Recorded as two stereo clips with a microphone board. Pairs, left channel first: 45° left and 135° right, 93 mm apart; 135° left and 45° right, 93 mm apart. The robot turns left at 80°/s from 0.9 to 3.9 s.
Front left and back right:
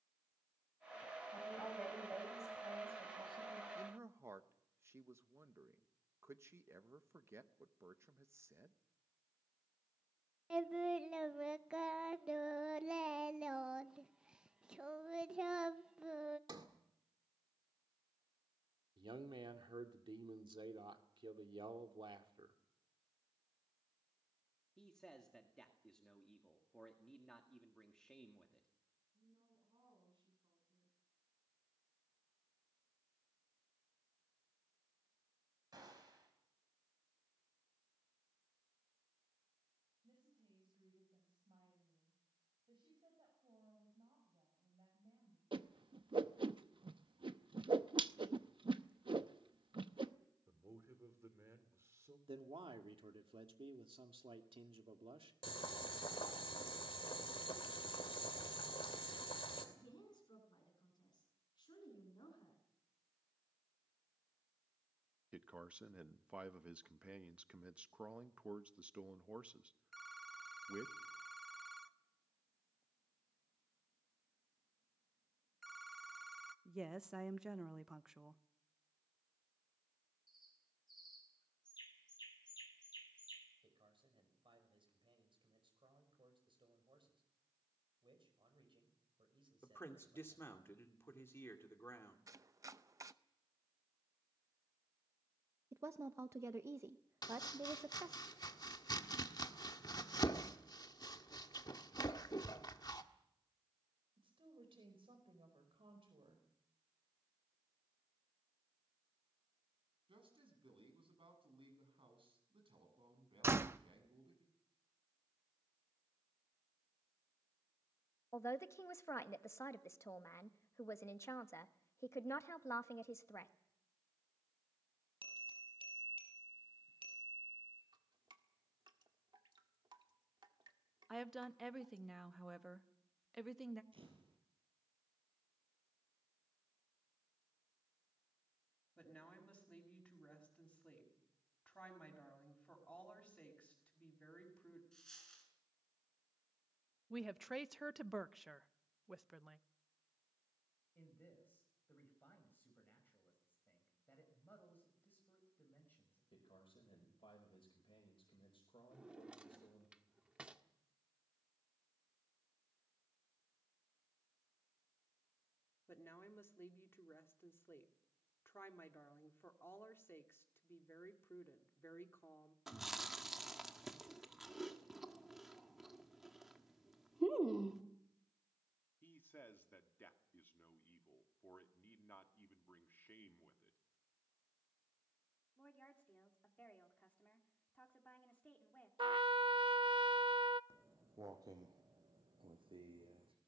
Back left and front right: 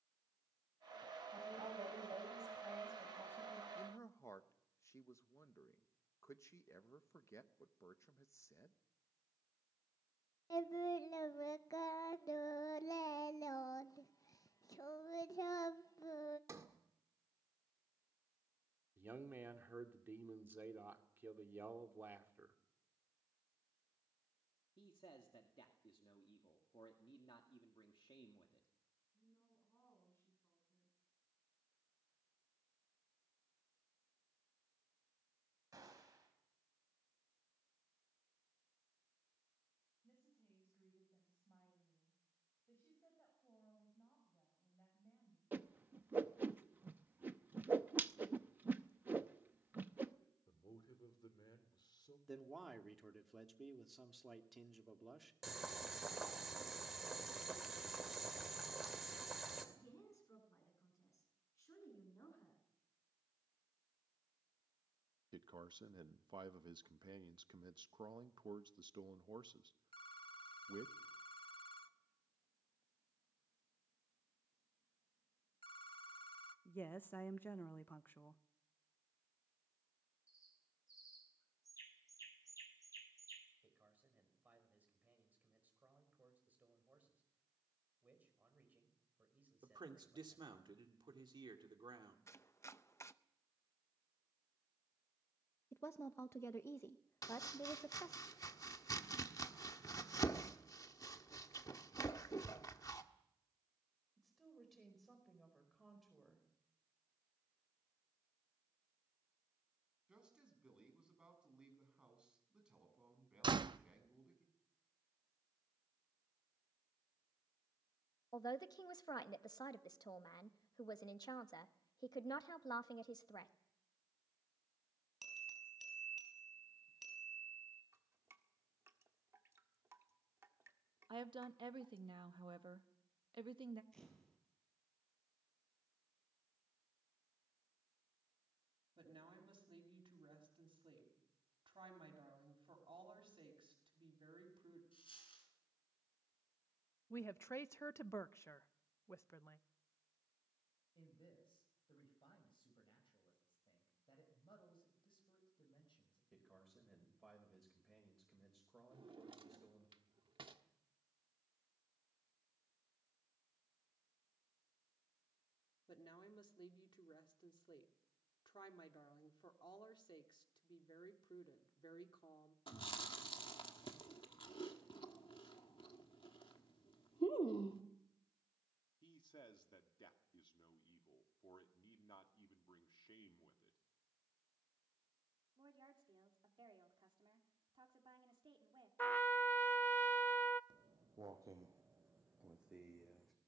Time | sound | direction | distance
1.3 | a woman speaking | straight ahead | 6.5 m
3.8 | a man speaking | 170° right | 1.0 m
10.5 | singing | 150° left | 0.7 m
16.5 | a sliding door | 100° right | 2 m
19.0 | a man speaking | 110° right | 1.9 m
24.8 | a man speaking | 125° left | 1.9 m
29.1 | a woman speaking | 165° right | 9 m
35.7 | a gunshot | 95° right | 5.5 m
40.0 | a woman speaking | 160° right | 6.5 m
45.5 | a whoosh | 115° right | 0.7 m
50.5 | a man speaking | 165° left | 2.5 m
52.3 | a man speaking | 135° right | 2 m
55.4 | boiling | 40° left | 3 m
59.8 | a woman speaking | 80° left | 8 m
65.3 | a man speaking | 60° right | 0.9 m
69.9 | a phone ringing | 135° left | 0.8 m
76.7 | a woman speaking | 150° left | 0.6 m
80.3 | a bird | 80° left | 6.5 m
83.6 | a man speaking | 115° right | 5.5 m
89.6 | a man speaking | 15° right | 2 m
92.3 | chopping | 175° right | 0.6 m
95.7 | a woman speaking | straight behind | 0.7 m
97.2 | chopping | 85° left | 1.2 m
104.2 | a woman speaking | 135° right | 4.5 m
110.1 | a man speaking | 125° right | 6.5 m
113.4 | a door slam | 75° right | 0.6 m
118.3 | a man speaking | 100° left | 1.0 m
125.2 | a bell | 135° right | 4.5 m
127.9 | dripping | 105° right | 1.6 m
131.1 | a woman speaking | 50° right | 1.2 m
133.9 | a camera shutter | 145° right | 4 m
139.0 | a woman speaking | 35° right | 5.5 m
144.9 | a dropped coin | 130° left | 6 m
147.1 | a woman speaking | 135° left | 0.6 m
150.9 | a man speaking | 115° left | 5.5 m
156.3 | a man speaking | 50° left | 4.5 m
158.9 | a drawer | 60° right | 1.0 m
165.9 | a woman speaking | 110° left | 1.8 m
172.7 | chewing | 140° left | 1.7 m
179.0 | a man speaking | 110° left | 1.8 m
185.6 | a woman speaking | 25° right | 3 m
189.0 | a trumpet | 155° right | 0.6 m
190.7 | footsteps | 75° right | 3 m